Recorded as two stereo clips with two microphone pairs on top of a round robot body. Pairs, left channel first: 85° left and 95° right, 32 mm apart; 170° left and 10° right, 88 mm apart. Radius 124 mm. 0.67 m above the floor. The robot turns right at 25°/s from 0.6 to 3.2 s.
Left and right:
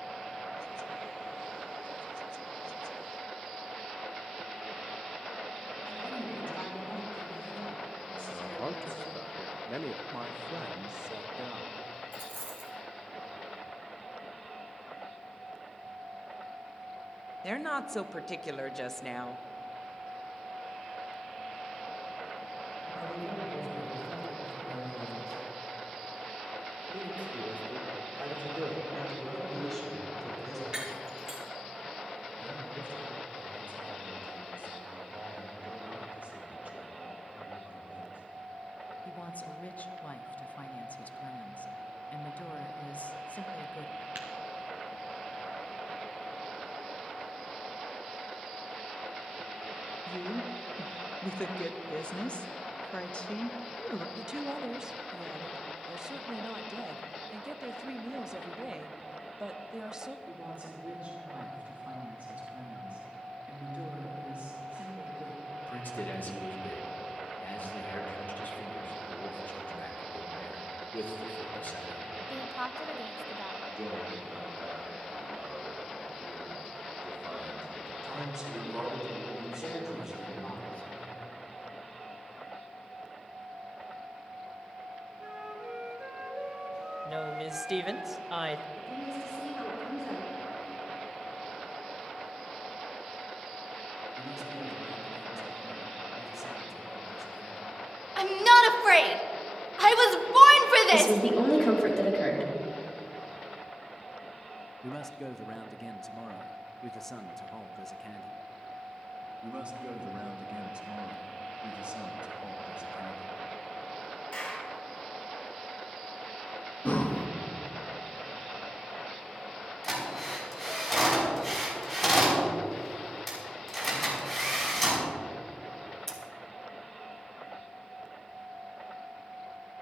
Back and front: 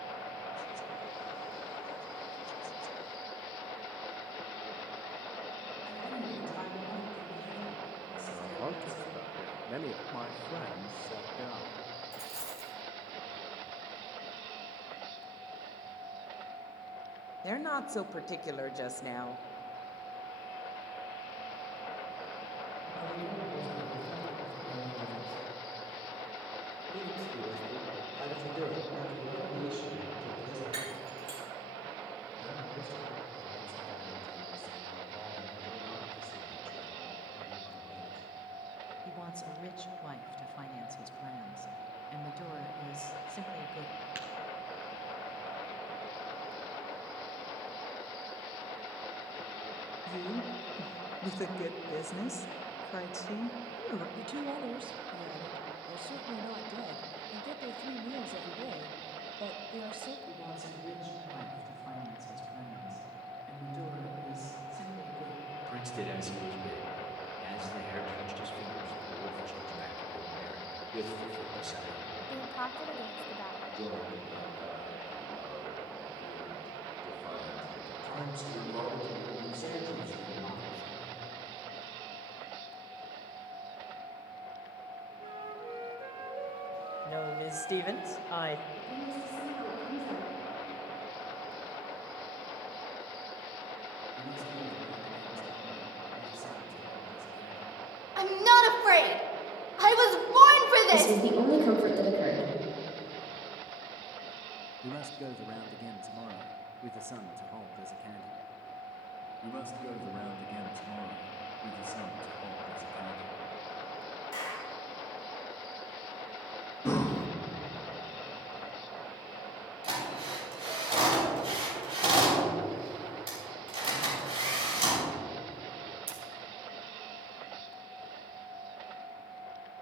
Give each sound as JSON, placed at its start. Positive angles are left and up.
{"t": 5.8, "sound": "a woman speaking", "azimuth_deg": 100, "distance_m": 5.0}
{"t": 8.3, "sound": "a man speaking", "azimuth_deg": 30, "distance_m": 0.5}
{"t": 10.1, "sound": "a man speaking", "azimuth_deg": -135, "distance_m": 1.0}
{"t": 12.1, "sound": "a dropped coin", "azimuth_deg": -90, "distance_m": 0.6}
{"t": 17.4, "sound": "a woman speaking", "azimuth_deg": 165, "distance_m": 0.6}
{"t": 22.9, "sound": "a man speaking", "azimuth_deg": 135, "distance_m": 3.5}
{"t": 26.9, "sound": "a man speaking", "azimuth_deg": -70, "distance_m": 2.5}
{"t": 28.9, "sound": "a man speaking", "azimuth_deg": 5, "distance_m": 5.0}
{"t": 30.7, "sound": "breaking glass", "azimuth_deg": -25, "distance_m": 4.0}
{"t": 32.4, "sound": "a man speaking", "azimuth_deg": -120, "distance_m": 3.0}
{"t": 39.0, "sound": "a woman speaking", "azimuth_deg": 100, "distance_m": 0.7}
{"t": 44.1, "sound": "tapping", "azimuth_deg": -70, "distance_m": 0.7}
{"t": 50.1, "sound": "a woman speaking", "azimuth_deg": 130, "distance_m": 0.8}
{"t": 54.2, "sound": "a woman speaking", "azimuth_deg": -30, "distance_m": 0.9}
{"t": 60.3, "sound": "a woman speaking", "azimuth_deg": -105, "distance_m": 2.5}
{"t": 65.5, "sound": "a man speaking", "azimuth_deg": 75, "distance_m": 2.0}
{"t": 72.3, "sound": "a woman speaking", "azimuth_deg": 175, "distance_m": 0.6}
{"t": 73.7, "sound": "a man speaking", "azimuth_deg": -45, "distance_m": 3.0}
{"t": 78.0, "sound": "a man speaking", "azimuth_deg": -25, "distance_m": 5.0}
{"t": 79.6, "sound": "a man speaking", "azimuth_deg": 125, "distance_m": 2.5}
{"t": 85.2, "sound": "a flute", "azimuth_deg": -30, "distance_m": 1.8}
{"t": 87.0, "sound": "a woman speaking", "azimuth_deg": -165, "distance_m": 0.7}
{"t": 88.8, "sound": "a woman speaking", "azimuth_deg": 15, "distance_m": 2.0}
{"t": 94.2, "sound": "a man speaking", "azimuth_deg": -10, "distance_m": 3.5}
{"t": 98.2, "sound": "a shout", "azimuth_deg": -5, "distance_m": 1.0}
{"t": 100.9, "sound": "a woman speaking", "azimuth_deg": 15, "distance_m": 3.0}
{"t": 104.8, "sound": "a man speaking", "azimuth_deg": 20, "distance_m": 0.7}
{"t": 109.4, "sound": "a man speaking", "azimuth_deg": -130, "distance_m": 1.5}
{"t": 114.3, "sound": "a clap", "azimuth_deg": 125, "distance_m": 3.5}
{"t": 116.8, "sound": "breathing", "azimuth_deg": 115, "distance_m": 1.0}
{"t": 119.8, "sound": "a drill", "azimuth_deg": 0, "distance_m": 6.0}
{"t": 126.1, "sound": "scissors", "azimuth_deg": 10, "distance_m": 1.8}